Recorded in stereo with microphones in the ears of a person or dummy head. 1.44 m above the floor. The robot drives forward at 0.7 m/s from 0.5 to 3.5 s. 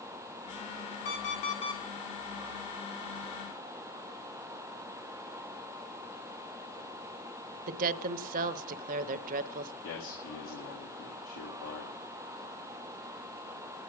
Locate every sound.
1.1 s an alarm clock: 40° left (ahead or behind), 0.7 m; by 1.8 s 25° left (ahead or behind), 1.1 m
7.7 s a woman speaking: 45° right (ahead or behind), 0.6 m
9.8 s a man speaking: 65° left (ahead or behind), 1.8 m